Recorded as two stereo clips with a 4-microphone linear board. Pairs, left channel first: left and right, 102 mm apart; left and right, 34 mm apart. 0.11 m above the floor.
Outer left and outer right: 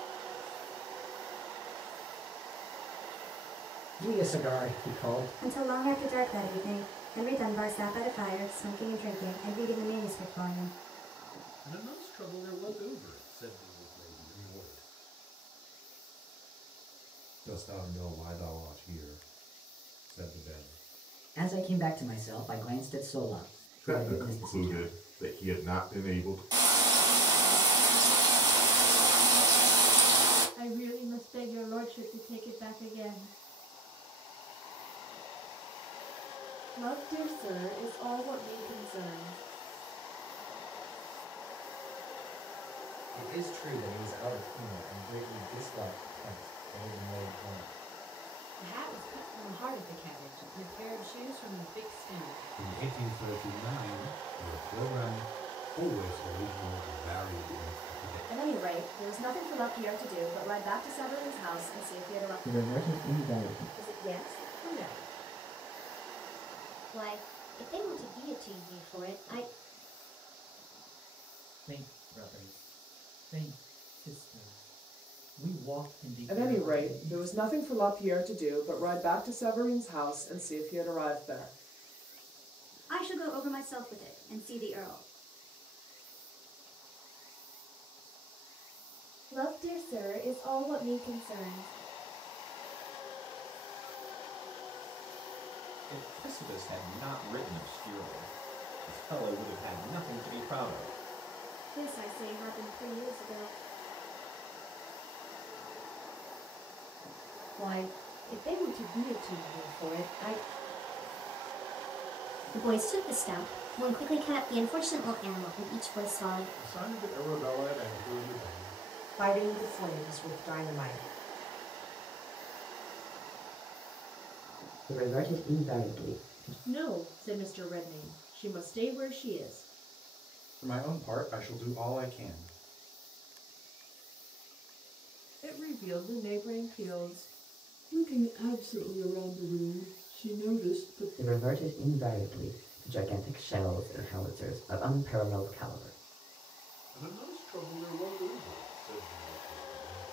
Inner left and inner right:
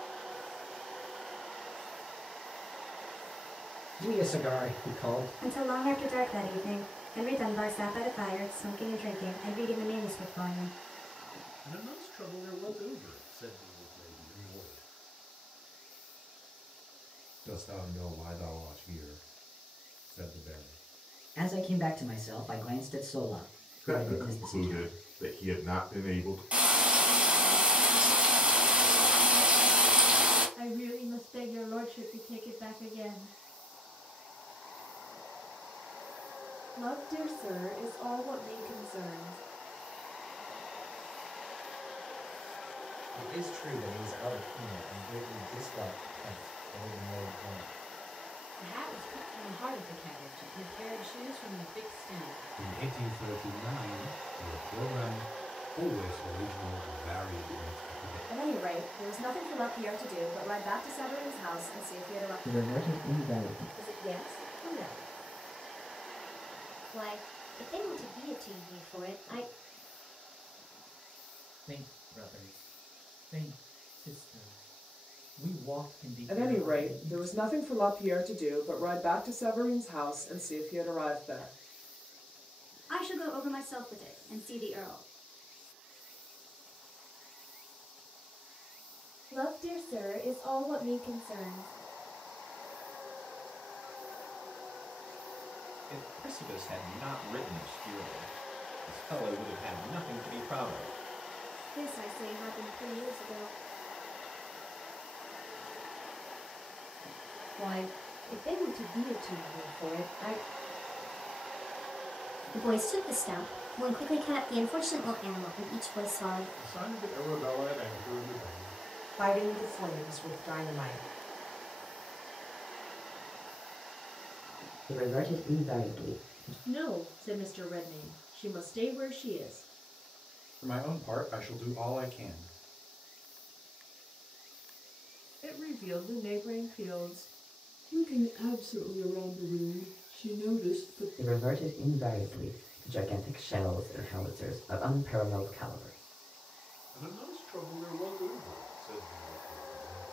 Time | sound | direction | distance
4.0 | a man speaking | 20° left (ahead or behind) | 1.3 m
5.4 | a woman speaking | 30° left (ahead or behind) | 1.2 m
11.6 | a man speaking | 15° left (ahead or behind) | 1.1 m
17.4 | a man speaking | 40° right (ahead or behind) | 1.5 m
21.4 | a man speaking | 25° left (ahead or behind) | 1.7 m
23.9 | a man speaking | 20° left (ahead or behind) | 1.8 m
26.5 | frying | 45° right (ahead or behind) | 0.7 m
30.6 | a woman speaking | 15° right (ahead or behind) | 1.1 m
36.8 | a woman speaking | 10° right (ahead or behind) | 1.6 m
43.1 | a man speaking | 30° right (ahead or behind) | 1.6 m
48.6 | a woman speaking | 25° right (ahead or behind) | 1.5 m
52.6 | a man speaking | 20° right (ahead or behind) | 1.5 m
58.3 | a woman speaking | 10° right (ahead or behind) | 1.2 m
62.5 | a man speaking | 25° left (ahead or behind) | 1.4 m
63.8 | a woman speaking | 15° right (ahead or behind) | 1.6 m
66.9 | a woman speaking | 15° left (ahead or behind) | 1.4 m
71.7 | a man speaking | 35° right (ahead or behind) | 1.5 m
76.3 | a woman speaking | 5° left (ahead or behind) | 2.0 m
82.9 | a woman speaking | 10° left (ahead or behind) | 1.1 m
89.3 | a woman speaking | centre (ahead or behind) | 2.0 m
95.9 | a man speaking | 35° right (ahead or behind) | 1.4 m
101.8 | a woman speaking | 20° right (ahead or behind) | 1.2 m
107.6 | a woman speaking | centre (ahead or behind) | 1.8 m
112.5 | a woman speaking | 5° right (ahead or behind) | 1.1 m
116.6 | a man speaking | 15° right (ahead or behind) | 1.3 m
119.2 | a woman speaking | 10° left (ahead or behind) | 1.9 m
124.9 | a man speaking | 15° left (ahead or behind) | 1.1 m
126.7 | a woman speaking | 15° left (ahead or behind) | 1.6 m
130.6 | a man speaking | 20° left (ahead or behind) | 1.8 m
135.4 | a woman speaking | 20° left (ahead or behind) | 1.2 m
137.9 | a woman speaking | 20° left (ahead or behind) | 1.6 m
141.2 | a man speaking | 20° right (ahead or behind) | 1.8 m
146.9 | a man speaking | 30° right (ahead or behind) | 1.4 m